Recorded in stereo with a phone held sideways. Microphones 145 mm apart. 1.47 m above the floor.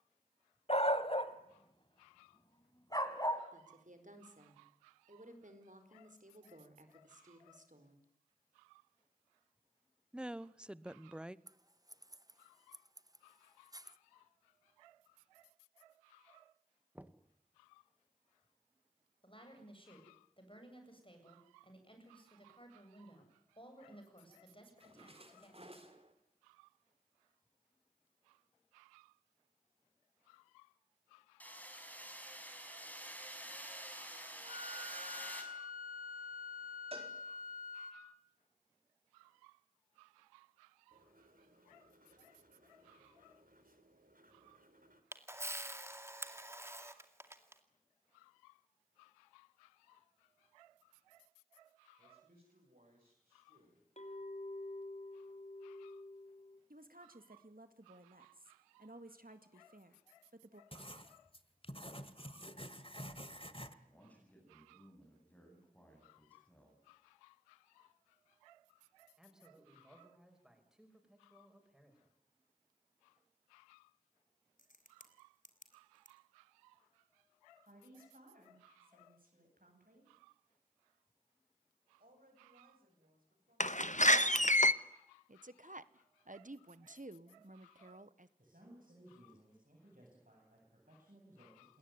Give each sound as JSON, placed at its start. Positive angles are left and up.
{"t": 0.7, "sound": "a dog barking", "side_deg": 45, "distance_m": 1.8}
{"t": 3.5, "sound": "a woman speaking", "side_deg": -65, "distance_m": 4.5}
{"t": 10.1, "sound": "a woman speaking", "side_deg": -5, "distance_m": 0.9}
{"t": 11.5, "sound": "scissors", "side_deg": -25, "distance_m": 0.8}
{"t": 16.9, "sound": "knocking", "side_deg": -10, "distance_m": 1.3}
{"t": 19.2, "sound": "a woman speaking", "side_deg": 40, "distance_m": 8.0}
{"t": 24.8, "sound": "a splash", "side_deg": -40, "distance_m": 3.0}
{"t": 31.4, "sound": "hammering", "side_deg": 10, "distance_m": 5.5}
{"t": 34.4, "sound": "a flute", "side_deg": -45, "distance_m": 5.0}
{"t": 36.9, "sound": "a cowbell", "side_deg": -40, "distance_m": 5.0}
{"t": 40.9, "sound": "writing", "side_deg": -80, "distance_m": 3.5}
{"t": 45.1, "sound": "a camera shutter", "side_deg": -15, "distance_m": 2.5}
{"t": 52.0, "sound": "a man speaking", "side_deg": -80, "distance_m": 8.0}
{"t": 54.0, "sound": "a clink", "side_deg": 50, "distance_m": 3.5}
{"t": 56.7, "sound": "a woman speaking", "side_deg": -85, "distance_m": 2.0}
{"t": 60.7, "sound": "writing", "side_deg": 40, "distance_m": 1.5}
{"t": 63.9, "sound": "a man speaking", "side_deg": 10, "distance_m": 9.5}
{"t": 69.2, "sound": "a man speaking", "side_deg": -5, "distance_m": 6.0}
{"t": 74.6, "sound": "a crack", "side_deg": 65, "distance_m": 3.5}
{"t": 77.6, "sound": "a woman speaking", "side_deg": -85, "distance_m": 9.5}
{"t": 82.0, "sound": "a woman speaking", "side_deg": -90, "distance_m": 8.5}
{"t": 83.6, "sound": "a door slam", "side_deg": 55, "distance_m": 0.9}
{"t": 85.3, "sound": "a woman speaking", "side_deg": -65, "distance_m": 1.2}
{"t": 88.4, "sound": "a man speaking", "side_deg": -70, "distance_m": 8.5}